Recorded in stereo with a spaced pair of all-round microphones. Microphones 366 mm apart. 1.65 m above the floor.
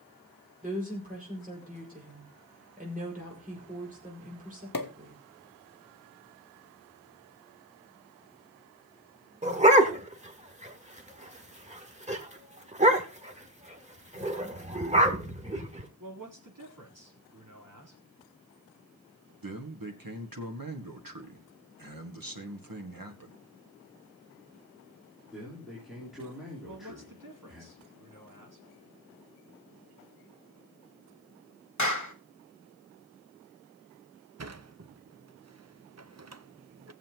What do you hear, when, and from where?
0.6 s a woman speaking: 25° right (ahead or behind), 5.5 m
4.7 s a pop: 70° left (ahead or behind), 0.7 m
9.4 s a dog barking: 20° right (ahead or behind), 1.4 m
16.0 s a man speaking: 65° right (ahead or behind), 4 m
19.4 s a man speaking: 75° right (ahead or behind), 1.8 m
25.3 s a man speaking: centre (ahead or behind), 4 m
26.6 s a man speaking: 65° right (ahead or behind), 2.5 m
31.8 s a clap: 55° left (ahead or behind), 1.5 m
34.4 s a sliding door: 50° right (ahead or behind), 0.6 m